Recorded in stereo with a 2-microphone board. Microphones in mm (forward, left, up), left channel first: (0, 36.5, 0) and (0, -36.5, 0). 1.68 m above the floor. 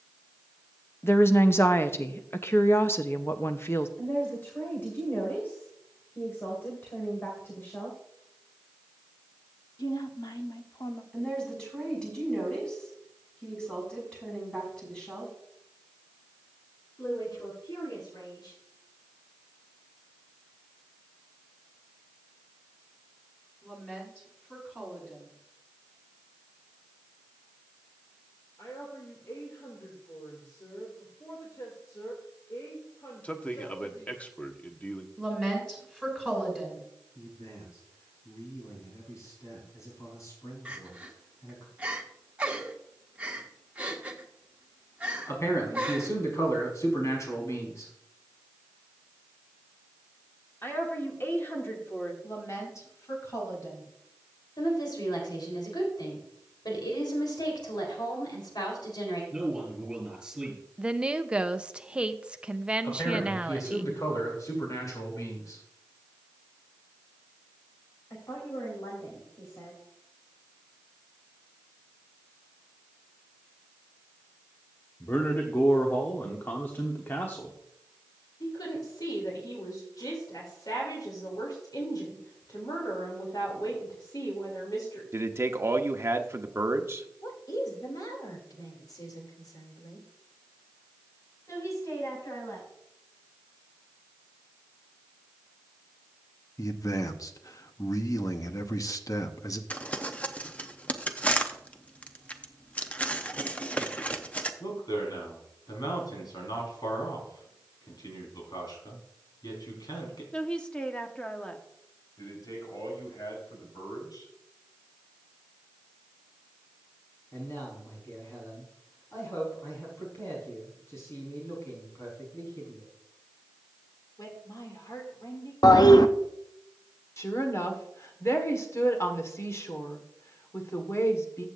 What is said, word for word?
There is an anxiety, a curiosity in what one feels. And there's the tray. Did you notice? He exulted, turning back to the shelf. Do not mind my poor mother. And there's the tray. Did you notice? He exulted, turning back to the shelf. Flew into a furious rage. Lament for Culloden. I offer you eight hundred for him, sir. Before the test, sir. eight hundred. Something of an expert in dealing. Lament for Culloden. He advanced, reeling at every step as if on a springboard. And a... Apparently, he assumed the color of supernatural beings. I offer you eight hundred for it. Lament for Culloden. Some of this relaxation is a good thing, but it is a mistake to let home and spouse degenerate. No one who will not sleep. The new ghost hates conventionality. Apparently, he assumed the color of supernatural beings. I thought you were in London, he said. Bernadette Gore Hall and Coniston Castle. He couldn't see that he was just as savage as the worst Injun to murder him without waiting to see whether Mister Did it take all you had for the birds? What is the matter? Demanded Susan concernedly. So he stayed after I left. He advanced, reeling at every step as it... Look there now. The mountains are not far off, continued Lukashka. Yet you can't get... So he stayed after I left. Did it take all you had for the birds? And now, my dear Helen, I hope I have prepared you to see me looking perfectly hideous. With my heart rending. Sure enough, there he stood on the seashore, with the waves beating.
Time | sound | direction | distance
1.0 | a woman speaking | 35° left (ahead or behind) | 0.7 m
4.0 | a woman speaking | 35° left (ahead or behind) | 2 m
9.8 | a woman speaking | 75° left (ahead or behind) | 1.2 m
11.1 | a woman speaking | 10° left (ahead or behind) | 6 m
17.0 | a woman speaking | 85° left | 5 m
23.6 | a woman speaking | 15° left (ahead or behind) | 4.5 m
28.6 | a woman speaking | 60° left (ahead or behind) | 2.5 m
33.2 | a man speaking | 20° left (ahead or behind) | 1.2 m
35.2 | a woman speaking | 10° left (ahead or behind) | 6 m
37.1 | a man speaking | 50° left (ahead or behind) | 4 m
40.6 | crying | 20° right (ahead or behind) | 1.3 m
45.3 | a man speaking | 45° left (ahead or behind) | 4.5 m
50.6 | a woman speaking | 35° left (ahead or behind) | 2 m
52.2 | a woman speaking | 50° left (ahead or behind) | 3 m
54.6 | a woman speaking | 80° left | 3.5 m
59.3 | a man speaking | 10° right (ahead or behind) | 4.5 m
60.8 | a woman speaking | 15° right (ahead or behind) | 0.6 m
62.8 | a man speaking | 55° left (ahead or behind) | 3 m
68.1 | a woman speaking | 55° left (ahead or behind) | 3 m
75.0 | a man speaking | 35° left (ahead or behind) | 1.1 m
78.4 | a woman speaking | 75° left (ahead or behind) | 3 m
85.1 | a man speaking | 40° right (ahead or behind) | 0.9 m
87.2 | a woman speaking | 70° left (ahead or behind) | 2.5 m
91.5 | a woman speaking | 50° left (ahead or behind) | 6 m
96.6 | a man speaking | 55° left (ahead or behind) | 0.9 m
99.7 | crumpling | 20° left (ahead or behind) | 0.7 m
104.6 | a man speaking | 75° left (ahead or behind) | 4.5 m
110.3 | a woman speaking | 15° left (ahead or behind) | 1.2 m
112.2 | a man speaking | 70° left (ahead or behind) | 4.5 m
117.3 | a man speaking | 45° left (ahead or behind) | 4 m
124.2 | a woman speaking | 65° left (ahead or behind) | 2.5 m
125.6 | a toilet flushing | 70° left (ahead or behind) | 0.6 m
127.2 | a woman speaking | 45° left (ahead or behind) | 1.5 m